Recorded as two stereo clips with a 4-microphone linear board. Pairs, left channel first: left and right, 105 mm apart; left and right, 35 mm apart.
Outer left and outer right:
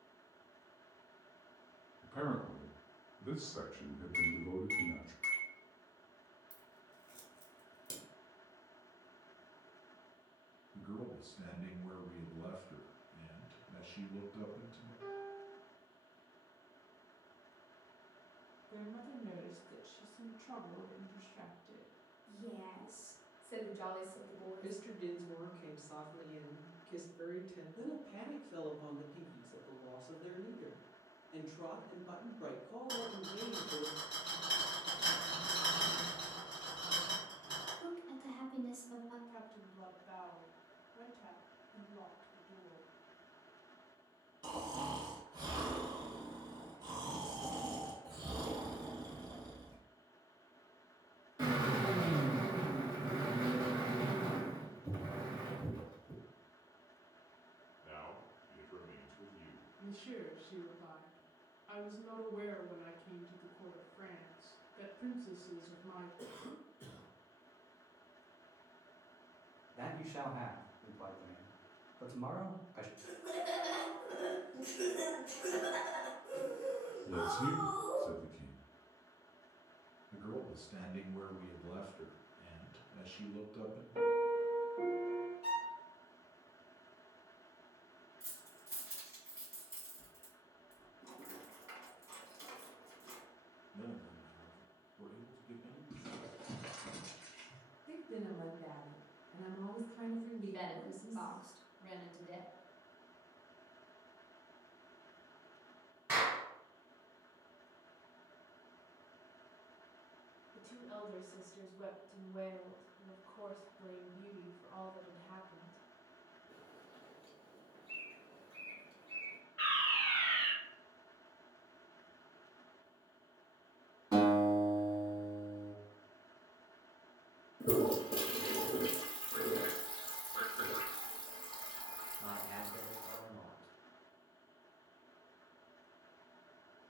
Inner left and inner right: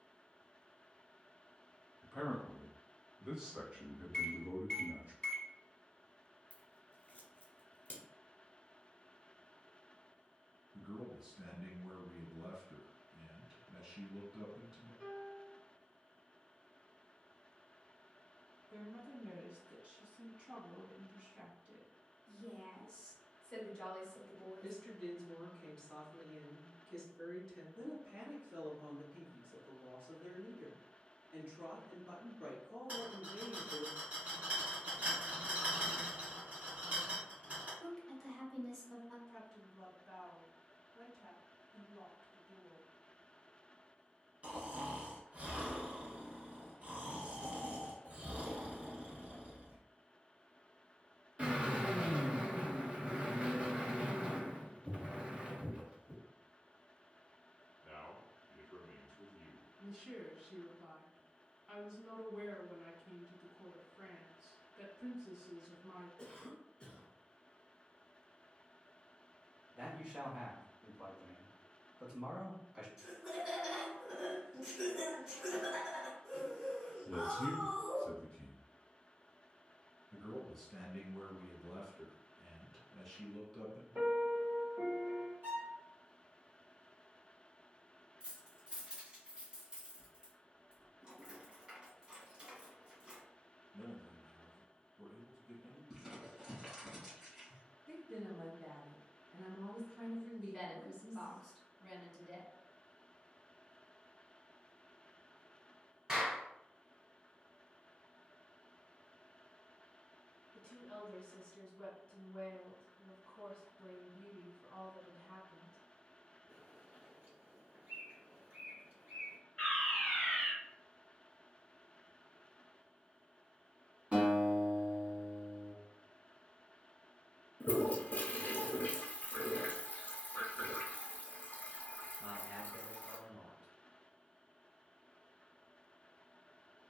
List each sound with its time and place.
2.0 s a man speaking: 15° left (ahead or behind), 1.0 m; by 5.1 s 50° right (ahead or behind), 1.7 m
4.1 s a microwave: 15° left (ahead or behind), 0.8 m
6.5 s scissors: 40° left (ahead or behind), 0.9 m
10.7 s a man speaking: 20° right (ahead or behind), 1.8 m
15.0 s a piano: 20° right (ahead or behind), 1.4 m
18.7 s a woman speaking: 35° right (ahead or behind), 1.2 m
22.3 s a woman speaking: 25° left (ahead or behind), 1.0 m
24.6 s a woman speaking: 10° left (ahead or behind), 1.1 m
27.8 s a woman speaking: 40° right (ahead or behind), 1.6 m
32.9 s a rattle: 45° right (ahead or behind), 1.5 m
37.8 s a woman speaking: 5° right (ahead or behind), 1.2 m
39.3 s a woman speaking: 5° left (ahead or behind), 1.5 m
44.4 s snoring: 40° right (ahead or behind), 0.8 m
51.4 s a drill: 40° right (ahead or behind), 1.8 m
57.8 s a man speaking: 15° left (ahead or behind), 1.5 m
59.8 s a woman speaking: 20° right (ahead or behind), 1.0 m
66.2 s a cough: 25° left (ahead or behind), 1.1 m
69.7 s a man speaking: 30° right (ahead or behind), 1.1 m
73.0 s laughter: 20° right (ahead or behind), 1.9 m
77.0 s a man speaking: 30° left (ahead or behind), 1.1 m
80.1 s a man speaking: 5° left (ahead or behind), 1.1 m
84.0 s a piano: 70° right (ahead or behind), 1.2 m
85.4 s a violin: 85° right, 1.1 m
88.2 s keys jangling: 25° right (ahead or behind), 1.1 m
93.7 s a man speaking: centre (ahead or behind), 1.1 m
95.9 s crumpling: 5° right (ahead or behind), 1.4 m
97.9 s a woman speaking: 25° right (ahead or behind), 1.3 m
100.4 s a woman speaking: 5° left (ahead or behind), 1.2 m
106.1 s a clap: 20° right (ahead or behind), 1.5 m
110.5 s a woman speaking: 30° left (ahead or behind), 1.3 m
116.5 s a bird: 55° right (ahead or behind), 1.9 m
119.6 s a fire alarm: 15° left (ahead or behind), 2.0 m
124.1 s a guitar: 35° right (ahead or behind), 1.9 m
127.6 s a toilet flushing: 60° left (ahead or behind), 0.6 m
132.2 s a man speaking: 30° right (ahead or behind), 1.9 m